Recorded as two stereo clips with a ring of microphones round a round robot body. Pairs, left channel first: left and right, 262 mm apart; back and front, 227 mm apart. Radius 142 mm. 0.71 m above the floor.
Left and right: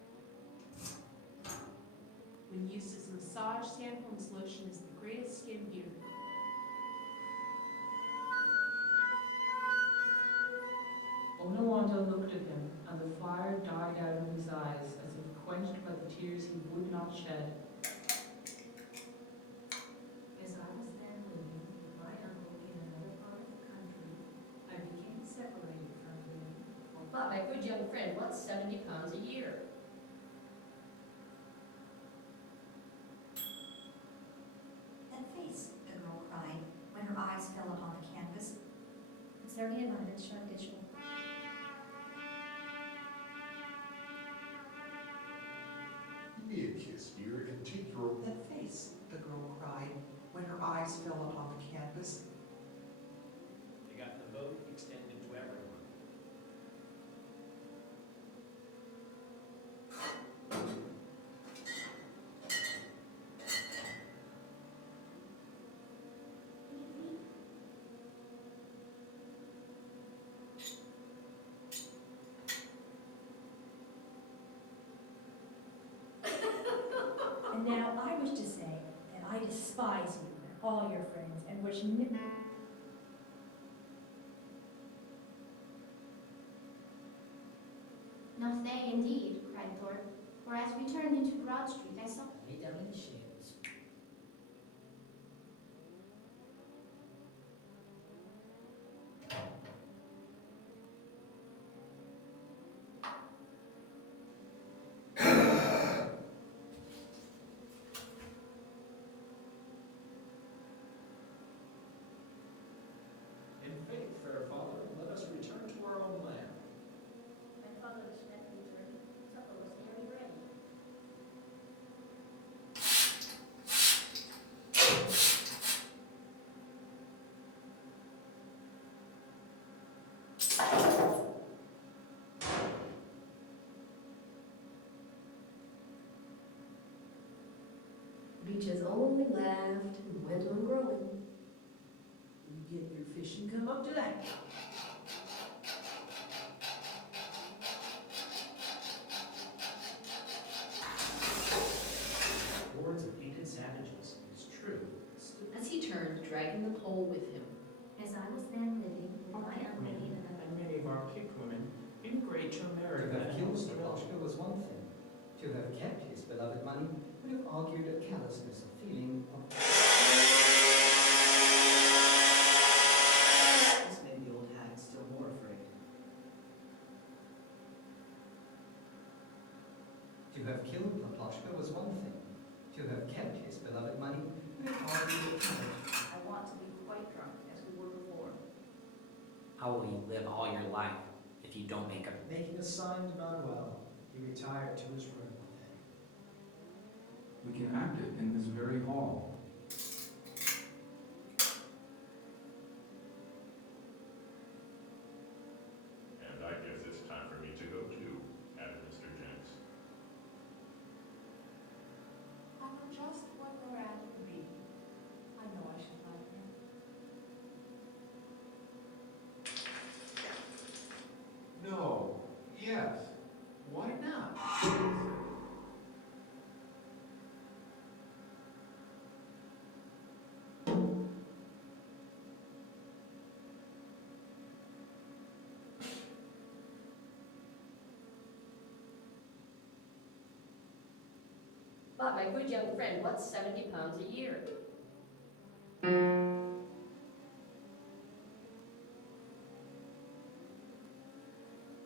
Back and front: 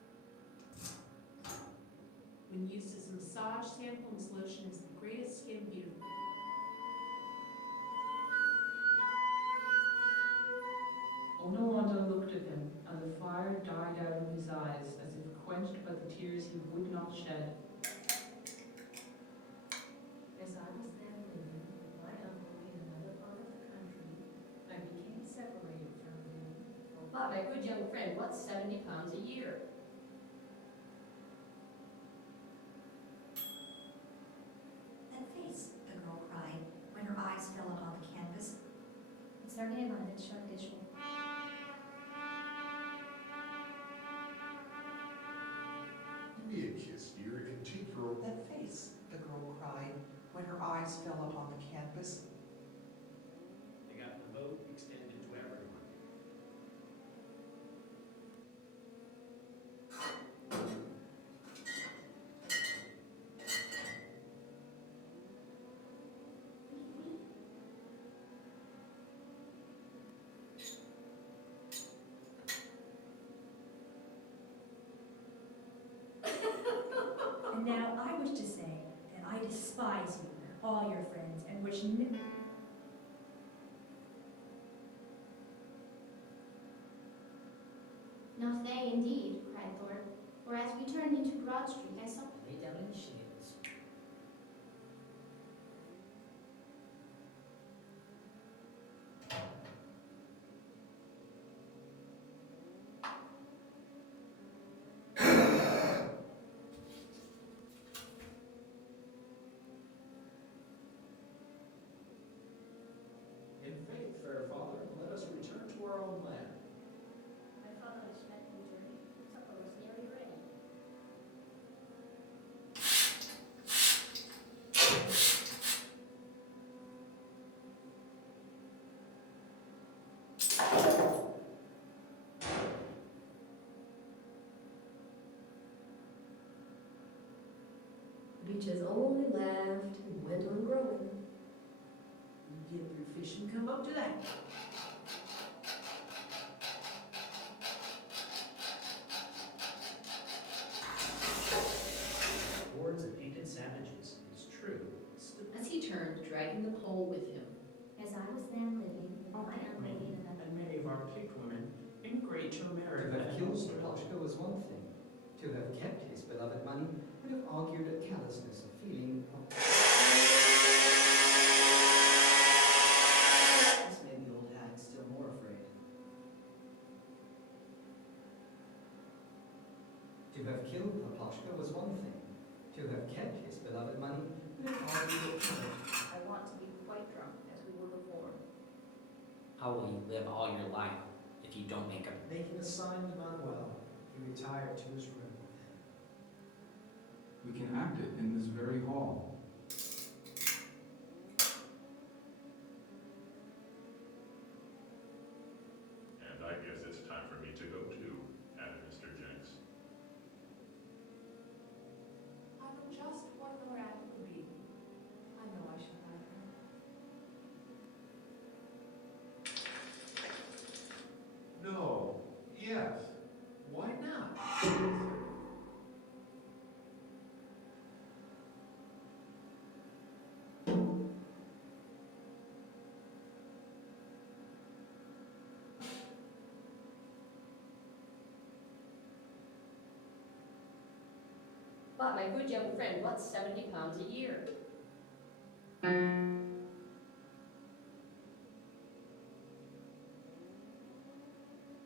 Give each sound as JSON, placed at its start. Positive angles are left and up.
{"t": 0.6, "sound": "a cupboard door", "azimuth_deg": 155, "distance_m": 0.8}
{"t": 2.5, "sound": "a woman speaking", "azimuth_deg": -175, "distance_m": 0.5}
{"t": 6.0, "sound": "a flute", "azimuth_deg": 55, "distance_m": 1.3}
{"t": 11.4, "sound": "a woman speaking", "azimuth_deg": -25, "distance_m": 1.6}
{"t": 17.8, "sound": "a camera shutter", "azimuth_deg": 45, "distance_m": 0.5}
{"t": 20.4, "sound": "a woman speaking", "azimuth_deg": -90, "distance_m": 1.5}
{"t": 27.1, "sound": "a woman speaking", "azimuth_deg": -55, "distance_m": 1.0}
{"t": 33.4, "sound": "a microwave", "azimuth_deg": -15, "distance_m": 1.5}
{"t": 35.1, "sound": "a woman speaking", "azimuth_deg": -35, "distance_m": 1.6}
{"t": 39.4, "sound": "a woman speaking", "azimuth_deg": -95, "distance_m": 0.6}
{"t": 40.9, "sound": "a trumpet", "azimuth_deg": -10, "distance_m": 1.3}
{"t": 46.4, "sound": "a man speaking", "azimuth_deg": -15, "distance_m": 0.8}
{"t": 48.2, "sound": "a woman speaking", "azimuth_deg": -45, "distance_m": 1.6}
{"t": 53.9, "sound": "a man speaking", "azimuth_deg": 180, "distance_m": 0.7}
{"t": 59.9, "sound": "a clink", "azimuth_deg": -25, "distance_m": 1.4}
{"t": 66.7, "sound": "a child speaking", "azimuth_deg": -80, "distance_m": 0.7}
{"t": 70.6, "sound": "cutlery clinking", "azimuth_deg": -25, "distance_m": 1.5}
{"t": 76.2, "sound": "a giggle", "azimuth_deg": -95, "distance_m": 1.5}
{"t": 77.5, "sound": "a woman speaking", "azimuth_deg": -25, "distance_m": 0.7}
{"t": 82.1, "sound": "a piano", "azimuth_deg": 170, "distance_m": 0.6}
{"t": 88.4, "sound": "a woman speaking", "azimuth_deg": 60, "distance_m": 1.2}
{"t": 92.3, "sound": "a man speaking", "azimuth_deg": 35, "distance_m": 1.2}
{"t": 93.6, "sound": "a finger snap", "azimuth_deg": 40, "distance_m": 0.5}
{"t": 99.2, "sound": "a microwave", "azimuth_deg": -30, "distance_m": 1.9}
{"t": 103.0, "sound": "a clap", "azimuth_deg": -85, "distance_m": 0.8}
{"t": 105.2, "sound": "breathing", "azimuth_deg": 35, "distance_m": 1.0}
{"t": 106.7, "sound": "sawing", "azimuth_deg": -35, "distance_m": 1.3}
{"t": 113.6, "sound": "a man speaking", "azimuth_deg": -75, "distance_m": 0.9}
{"t": 117.6, "sound": "a woman speaking", "azimuth_deg": -30, "distance_m": 1.2}
{"t": 122.8, "sound": "a hiss", "azimuth_deg": -15, "distance_m": 1.4}
{"t": 124.7, "sound": "tape being pulled", "azimuth_deg": -30, "distance_m": 0.6}
{"t": 130.4, "sound": "breaking glass", "azimuth_deg": 165, "distance_m": 0.8}
{"t": 132.4, "sound": "a gunshot", "azimuth_deg": -115, "distance_m": 0.7}
{"t": 138.4, "sound": "a woman speaking", "azimuth_deg": -35, "distance_m": 0.8}
{"t": 142.4, "sound": "a woman speaking", "azimuth_deg": -35, "distance_m": 1.0}
{"t": 144.2, "sound": "an alarm clock", "azimuth_deg": 150, "distance_m": 0.7}
{"t": 150.8, "sound": "frying", "azimuth_deg": -90, "distance_m": 1.3}
{"t": 152.7, "sound": "a man speaking", "azimuth_deg": -25, "distance_m": 1.9}
{"t": 155.5, "sound": "a woman speaking", "azimuth_deg": 170, "distance_m": 1.1}
{"t": 158.0, "sound": "a woman speaking", "azimuth_deg": -105, "distance_m": 0.8}
{"t": 159.3, "sound": "a woman speaking", "azimuth_deg": 10, "distance_m": 1.1}
{"t": 163.0, "sound": "a man speaking", "azimuth_deg": -55, "distance_m": 1.2}
{"t": 169.5, "sound": "a blender", "azimuth_deg": 35, "distance_m": 0.7}
{"t": 173.8, "sound": "a man speaking", "azimuth_deg": -30, "distance_m": 1.2}
{"t": 180.3, "sound": "a man speaking", "azimuth_deg": -60, "distance_m": 1.4}
{"t": 184.7, "sound": "a dropped coin", "azimuth_deg": -35, "distance_m": 1.6}
{"t": 186.1, "sound": "a woman speaking", "azimuth_deg": -45, "distance_m": 1.5}
{"t": 189.6, "sound": "a man speaking", "azimuth_deg": -155, "distance_m": 0.5}
{"t": 192.3, "sound": "a man speaking", "azimuth_deg": -115, "distance_m": 0.5}
{"t": 197.4, "sound": "a man speaking", "azimuth_deg": -60, "distance_m": 0.9}
{"t": 199.7, "sound": "a camera shutter", "azimuth_deg": -5, "distance_m": 0.7}
{"t": 206.2, "sound": "a man speaking", "azimuth_deg": 10, "distance_m": 1.2}
{"t": 212.6, "sound": "a woman speaking", "azimuth_deg": -35, "distance_m": 1.5}
{"t": 219.4, "sound": "frying", "azimuth_deg": 140, "distance_m": 0.8}
{"t": 221.5, "sound": "a man speaking", "azimuth_deg": 0, "distance_m": 1.4}
{"t": 224.3, "sound": "dishes clattering", "azimuth_deg": -50, "distance_m": 1.1}
{"t": 230.7, "sound": "a snare drum", "azimuth_deg": -120, "distance_m": 0.7}
{"t": 235.8, "sound": "a snare drum", "azimuth_deg": -135, "distance_m": 0.6}
{"t": 242.0, "sound": "a woman speaking", "azimuth_deg": 120, "distance_m": 1.0}
{"t": 244.5, "sound": "a cowbell", "azimuth_deg": 135, "distance_m": 0.6}
{"t": 245.8, "sound": "a piano", "azimuth_deg": -45, "distance_m": 0.6}